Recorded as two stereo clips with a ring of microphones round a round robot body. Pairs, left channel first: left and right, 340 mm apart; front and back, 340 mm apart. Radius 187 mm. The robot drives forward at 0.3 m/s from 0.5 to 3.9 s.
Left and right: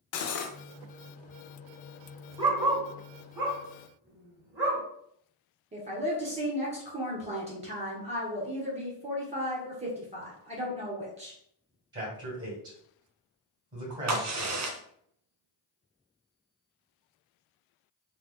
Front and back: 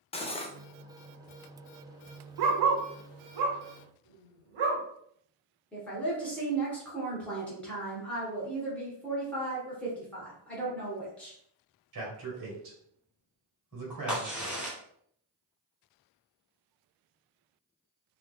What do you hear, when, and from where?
0.1 s cutlery clinking: 65° left, 0.5 m; by 0.5 s 70° left, 0.5 m
2.4 s a dog barking: 170° right, 0.5 m; by 4.8 s 175° right, 1.0 m
5.7 s a woman speaking: 80° right, 1.3 m
11.9 s a man speaking: 165° right, 1.8 m
14.1 s a crack: 95° right, 0.7 m